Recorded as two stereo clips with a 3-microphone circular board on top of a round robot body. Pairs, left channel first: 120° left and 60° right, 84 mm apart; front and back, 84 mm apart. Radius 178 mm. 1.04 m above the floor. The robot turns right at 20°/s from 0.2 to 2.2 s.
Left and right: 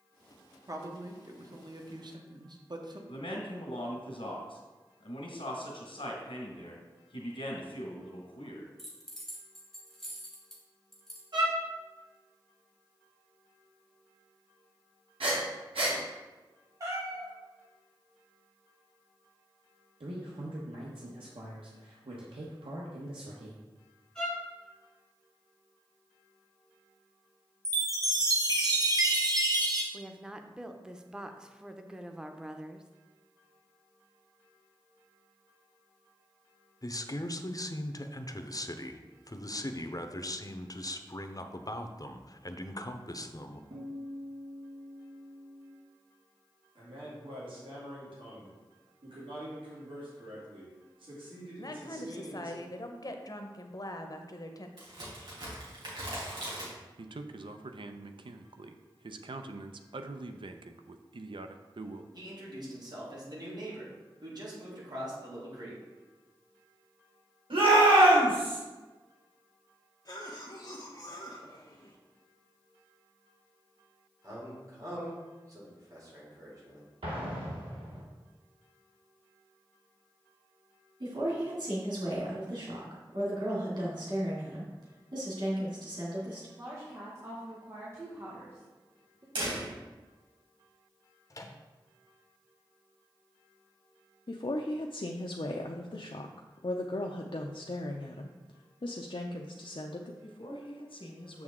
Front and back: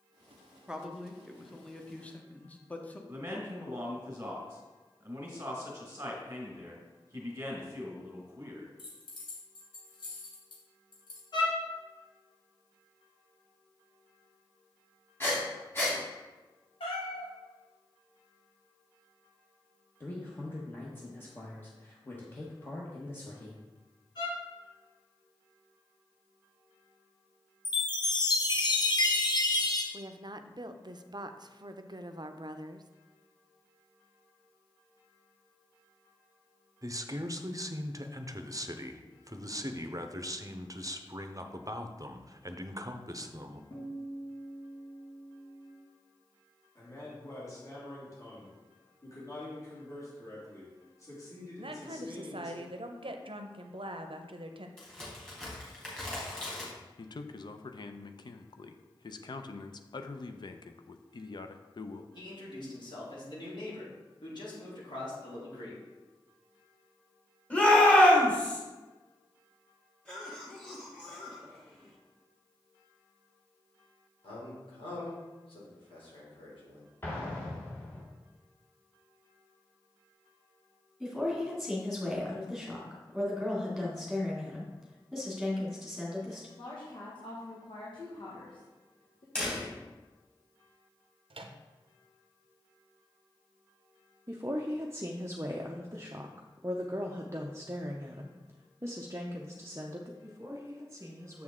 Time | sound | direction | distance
0.7 | a man speaking | 100° right | 1.2 m
3.1 | a man speaking | 120° left | 1.7 m
8.8 | keys jangling | 35° left | 1.2 m
11.3 | a violin | 35° right | 1.7 m
15.2 | breathing | 65° right | 2 m
16.8 | a cat meowing | 10° right | 1.1 m
20.0 | a man speaking | 65° right | 1.1 m
24.1 | a violin | 35° left | 4 m
27.6 | a chime | 25° right | 1.3 m
29.9 | a woman speaking | 140° right | 0.5 m
36.8 | a man speaking | 145° left | 0.8 m
43.7 | a guitar | 50° right | 1.7 m
46.8 | a man speaking | 50° right | 3 m
51.6 | a woman speaking | 165° left | 0.7 m
54.8 | a crack | 80° right | 3.5 m
57.0 | a man speaking | 35° right | 0.5 m
62.1 | a man speaking | 25° right | 3 m
67.5 | a shout | 75° right | 2.5 m
70.0 | a cough | 75° left | 1.1 m
74.2 | a man speaking | 10° right | 3 m
77.0 | an explosion | 70° right | 2 m
81.0 | a woman speaking | 90° right | 2.5 m
86.6 | a woman speaking | 5° right | 1.7 m
89.3 | a door slam | 80° right | 3.5 m
91.3 | a microwave | 170° left | 0.5 m
94.3 | a woman speaking | 125° left | 0.6 m
100.2 | a woman speaking | 125° left | 1.6 m